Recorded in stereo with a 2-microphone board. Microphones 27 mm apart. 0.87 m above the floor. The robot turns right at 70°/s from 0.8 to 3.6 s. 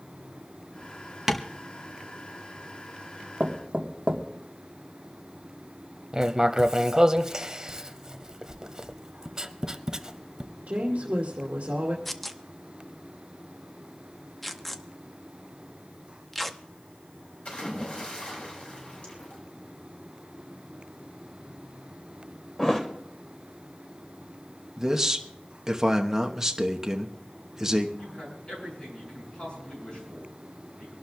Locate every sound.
1.3 s tapping: 10° right (ahead or behind), 0.9 m; by 1.5 s centre (ahead or behind), 0.9 m
3.4 s knocking: 55° right (ahead or behind), 1.4 m; by 4.2 s 45° right (ahead or behind), 1.4 m
6.1 s writing: 25° right (ahead or behind), 0.7 m
10.7 s a woman speaking: 55° right (ahead or behind), 2 m
12.1 s tearing paper: 5° left (ahead or behind), 0.6 m
17.4 s a splash: 40° left (ahead or behind), 4.5 m
22.6 s a thud: 15° left (ahead or behind), 1.6 m
24.8 s a man speaking: 15° right (ahead or behind), 1.0 m
28.0 s a man speaking: 30° left (ahead or behind), 7.5 m